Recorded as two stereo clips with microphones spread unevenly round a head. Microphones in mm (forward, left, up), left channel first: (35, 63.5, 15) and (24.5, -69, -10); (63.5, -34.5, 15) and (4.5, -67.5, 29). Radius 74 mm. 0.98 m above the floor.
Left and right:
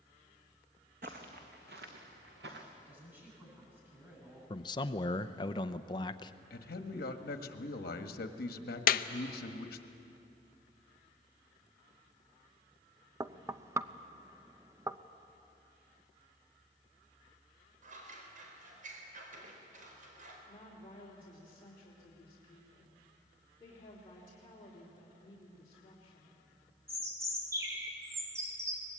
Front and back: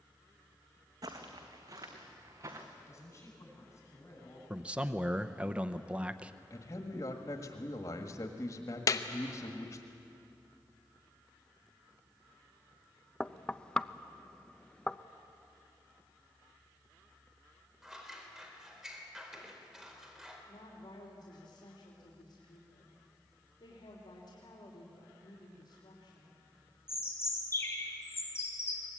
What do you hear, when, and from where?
1.0 s footsteps: 135° right, 3 m; by 2.7 s 115° right, 3.5 m
2.9 s a woman speaking: 15° right, 10 m
4.5 s a man speaking: 130° left, 0.6 m
6.5 s a man speaking: 75° left, 1.6 m
8.9 s a clap: 65° left, 0.7 m
13.2 s knocking: 35° right, 0.7 m
17.8 s scissors: 70° right, 4.5 m
20.5 s a woman speaking: 30° left, 3.5 m
26.9 s a bird: 25° right, 5.5 m